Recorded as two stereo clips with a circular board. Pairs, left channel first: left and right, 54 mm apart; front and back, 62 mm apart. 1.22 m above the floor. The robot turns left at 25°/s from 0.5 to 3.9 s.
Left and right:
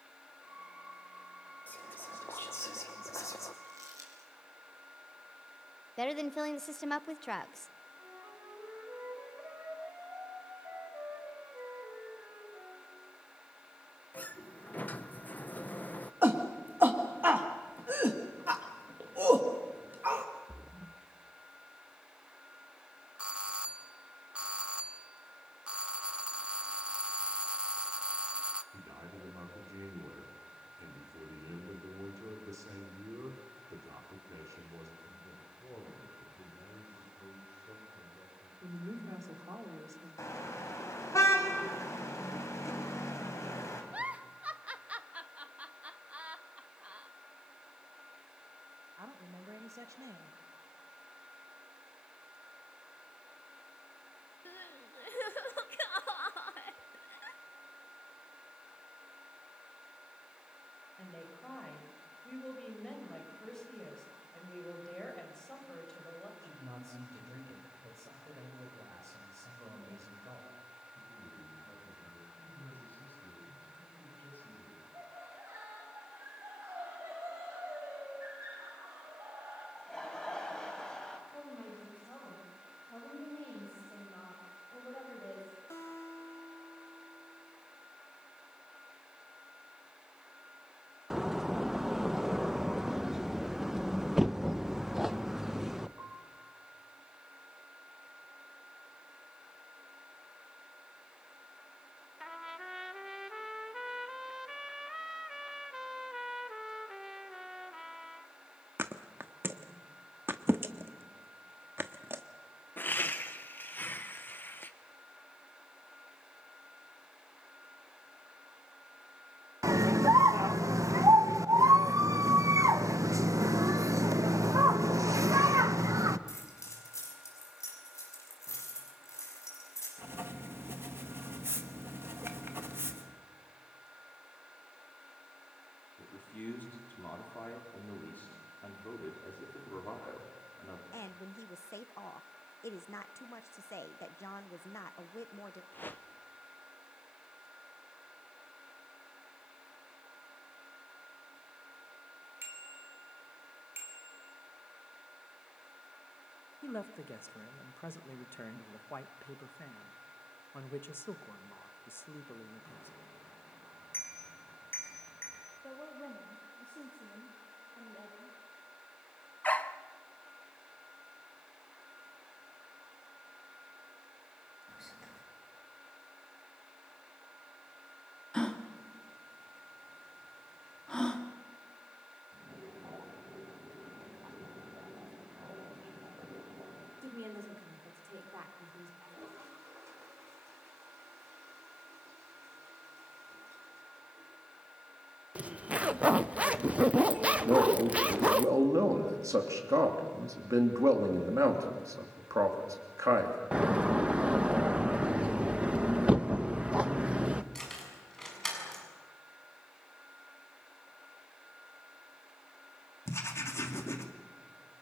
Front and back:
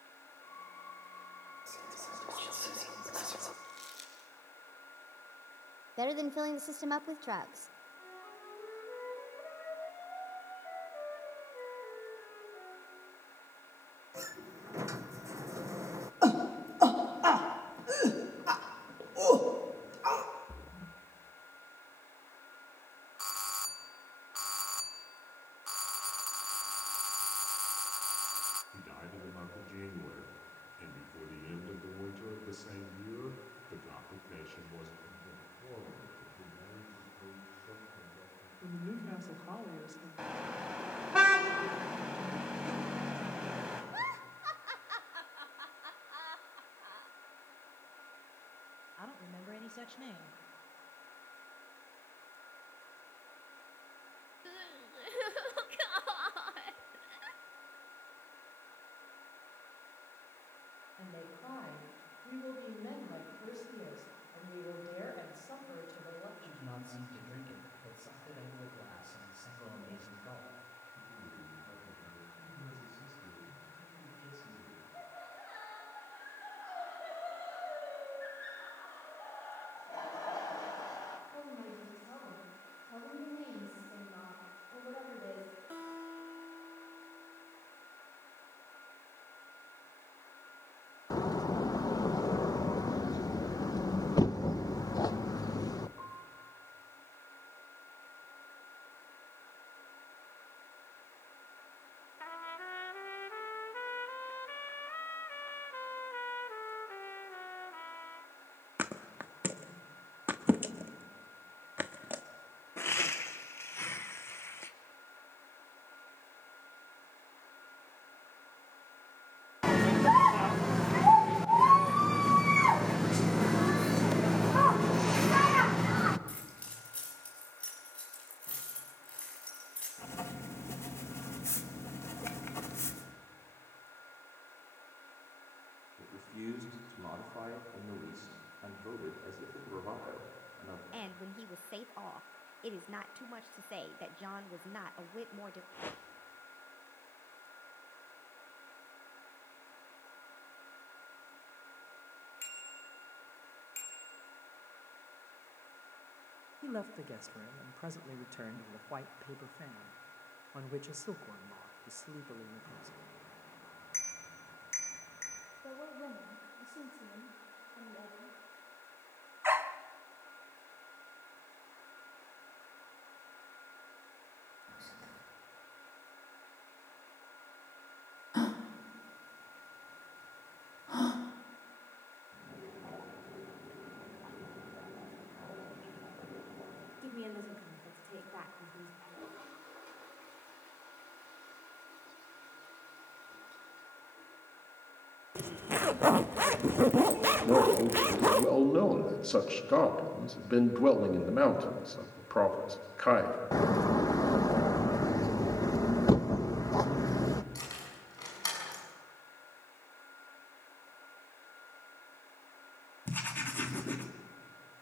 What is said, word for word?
Better than filling the system up with drugs. I don't remember any such name. Oh, God. And they cried, "We will be men like Perseus, and we will dare and suffer to the left." She did not seem to drink it, but sucked it into a glass and several amazing thoughts. Refused to modify it in the least, and voted as if it were vile. And when he was safe off, it is not too much to say that John was not a whit more different. He left the guest room and presently returned with a white paper fan, on which a silkworm moth was sleepily reposing. There were women, the Simpson, and the other. Give me a little comfort to take back with these people. Well, well known that such goblins have been dwelling in the mountains of the province of Cairo.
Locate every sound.
1.7 s whispering: 145° left, 0.9 m; by 3.5 s 100° left, 0.9 m
3.6 s crumpling: 80° right, 5 m; by 4.3 s 85° right, 5 m
6.0 s a woman speaking: 170° left, 0.5 m
8.0 s a flute: 60° right, 7 m
14.1 s a sliding door: 145° left, 0.7 m
16.2 s a shout: 140° right, 1.5 m
20.5 s a splash: 75° right, 0.7 m
23.2 s a doorbell: 105° right, 0.7 m
28.7 s a man speaking: 90° right, 3.5 m
35.0 s a man speaking: 55° left, 5.5 m
38.6 s a woman speaking: 95° right, 4 m
40.2 s a car horn: 105° left, 4 m
43.9 s a giggle: 150° right, 0.8 m
49.0 s a man speaking: 75° right, 1.8 m
54.5 s crying: 120° left, 0.8 m
61.0 s a woman speaking: 10° left, 5 m
66.4 s a man speaking: 70° right, 5 m
71.0 s a man speaking: 35° left, 8 m
74.9 s laughter: 60° right, 9.5 m
79.8 s laughter: 10° left, 6.5 m
81.3 s a woman speaking: 25° left, 6.5 m
85.7 s a guitar: 120° left, 2 m
91.1 s a door slam: 5° right, 0.6 m
96.0 s a piano: 135° right, 5.5 m
102.2 s a trumpet: 10° right, 1.0 m
108.8 s a thud: 130° right, 1.0 m
112.8 s laughter: 40° left, 0.9 m
119.6 s a scream: 85° right, 0.8 m
126.3 s keys jangling: 70° left, 6 m
130.0 s writing: 45° right, 1.5 m
136.0 s a man speaking: 145° left, 3 m
140.9 s a woman speaking: 110° left, 0.8 m
145.7 s a whoosh: 45° left, 0.7 m
152.4 s a bicycle bell: 45° right, 3.5 m
156.6 s a man speaking: 135° left, 1.1 m
162.7 s a bicycle bell: 45° left, 6.5 m
165.6 s a woman speaking: 25° left, 3 m
169.4 s a dog barking: 140° left, 0.9 m
174.7 s whispering: 175° right, 1.6 m
178.3 s a gasp: 15° left, 1.7 m
182.3 s boiling: 65° right, 8 m
187.0 s a woman speaking: 125° right, 3.5 m
189.0 s a toilet flushing: 115° right, 5.5 m
195.3 s a zipper: 145° right, 0.6 m
197.4 s a man speaking: 80° right, 3 m
203.5 s a door slam: 20° right, 0.8 m
207.6 s keys jangling: 10° left, 6.5 m
213.1 s writing: 55° left, 2.5 m